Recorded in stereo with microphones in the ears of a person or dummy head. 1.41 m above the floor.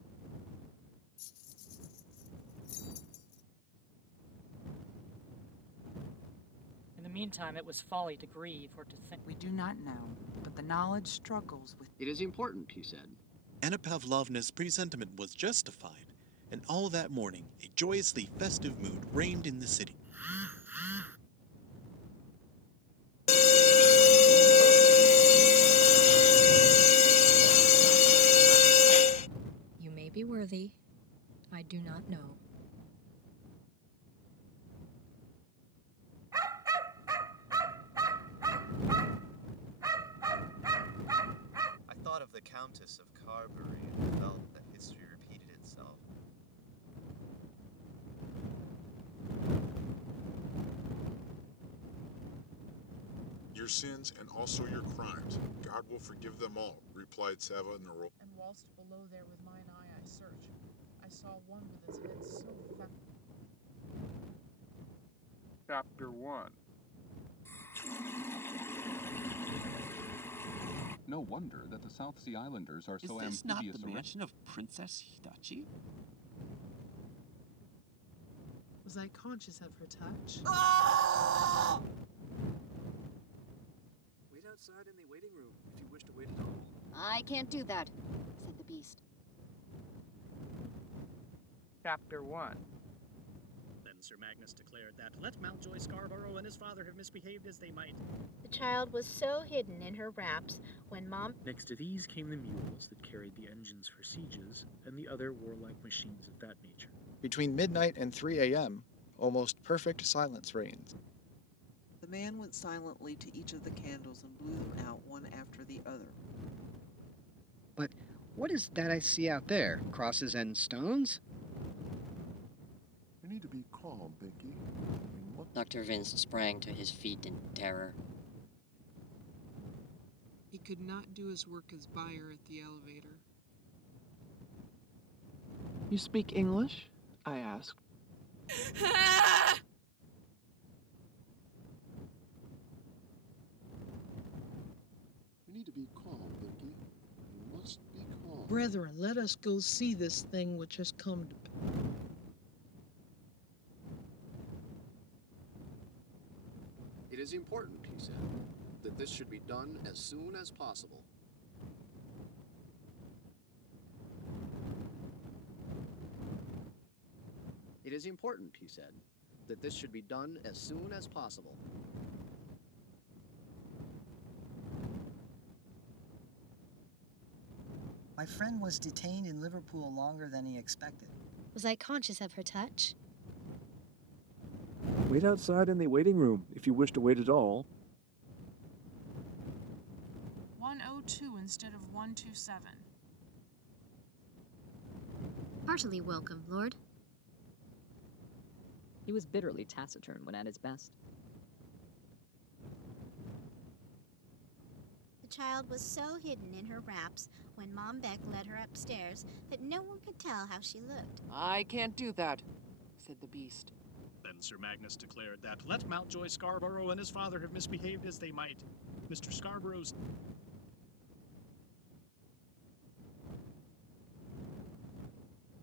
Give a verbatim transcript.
In the meantime, it was folly to grieve or to think. We do not know, but the knowledge struggles with... It is important, he said. Anna Pavlovna's presentiment was justified, and all that morning, a joyously festive mood reigned in the city. You may be worthy. I do not know. I thought of the Countess of Carbury and felt that history repeated itself. Your sins and also your crimes, God will forgive them all, replied Savonarola. And whilst below there with mine eye I search, I saw one with its head so fat. Chapter one. No wonder that the South Sea Islanders are Is so amphibious. Is this not the mansion of Princess Hitachi? Was I conscious of her touch? Ah! Wait outside in the waiting room if you wish to wait at all. I can't do that, said the beast. Chapter one. Then Sir Magnus declared that let Mountjoy Scarborough and his father have misbehaved as they might. The child was so hidden in her wraps when Mom... Next to these came the mules that carried the engines for sieges and the other warlike machines of that nature. Between midnight and three a m, almost perfect silence reigns. The man went silently to each of the candles and blew them out one after the other. But what is that I see out there? Crosses and stones? You need to be calm, Binky. I mean, what... Doctor Vince sprang to his feet in terror. He could not do his work as buyer at the elevator. You speak English? I asked. We need to be calm, Binky. We must be calm. Brethren, let us go see this thing which has come to pass. It is important, he said, that this should be done as soon as possible. It is important, he said, that this should be done as soon as possible. My friend was detained in Liverpool longer than he expected. Was I conscious of her touch? Wait outside in the waiting room, if you wish to wait at all. one oh two instead of one two seven. Heartily welcome, Lord. He was bitterly taciturn when at his best. The child was so hidden in her wraps when Mom Beck led her upstairs that no one could tell how she looked. I can't do that, said the beast. Then Sir Magnus declared that let Mountjoy Scarborough and his father have misbehaved as they might. Mister Scarborough's...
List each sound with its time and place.
1.2 s keys jangling: 80° left; by 3.4 s 60° left (ahead or behind)
7.0 s a man speaking: 15° right (ahead or behind)
9.3 s a woman speaking: 75° left (ahead or behind)
12.0 s a man speaking: 5° left (ahead or behind)
13.6 s a man speaking: 45° right (ahead or behind)
20.0 s a phone buzzing: 5° right (ahead or behind)
23.3 s an alarm: 35° left (ahead or behind)
29.8 s a woman speaking: 55° right (ahead or behind)
36.3 s a dog barking: 15° right (ahead or behind)
41.9 s a man speaking: 75° right (ahead or behind)
53.5 s a man speaking: 85° left
58.2 s a woman speaking: 60° right (ahead or behind)
61.9 s a splash: 40° right (ahead or behind)
65.7 s a man speaking: 15° left (ahead or behind)
67.5 s a running tap: 20° left (ahead or behind)
71.1 s a man speaking: 30° left (ahead or behind)
73.0 s a man speaking: 45° right (ahead or behind)
78.8 s a woman speaking: 80° left
80.5 s a scream: 60° right (ahead or behind)
84.3 s a man speaking: 80° right
86.9 s a woman speaking: 15° left (ahead or behind)
91.8 s a man speaking: 15° left (ahead or behind)
93.8 s a man speaking: 40° right (ahead or behind)
98.4 s a woman speaking: 10° left (ahead or behind)
101.4 s a man speaking: 15° left (ahead or behind)
107.2 s a man speaking: 35° left (ahead or behind)
112.0 s a woman speaking: 50° left (ahead or behind)
117.8 s a man speaking: 5° right (ahead or behind)
123.2 s a man speaking: 10° right (ahead or behind)
125.5 s a man speaking: 45° left (ahead or behind)
130.5 s a woman speaking: 60° right (ahead or behind)
135.9 s a woman speaking: 5° right (ahead or behind)
138.5 s a gasp: 65° right (ahead or behind)
145.5 s a man speaking: 40° right (ahead or behind)
148.5 s a woman speaking: 50° left (ahead or behind)
157.1 s a man speaking: 70° right (ahead or behind)
167.8 s a man speaking: 50° left (ahead or behind)
178.2 s a man speaking: 90° right
181.6 s a woman speaking: 45° right (ahead or behind)
185.1 s a man speaking: 35° right (ahead or behind)
190.6 s a woman speaking: 75° right (ahead or behind)
195.7 s a woman speaking: 80° right
199.1 s a man speaking: 55° left (ahead or behind)
205.2 s a woman speaking: 75° right (ahead or behind)
211.3 s a woman speaking: 15° right (ahead or behind)
214.2 s a man speaking: 80° left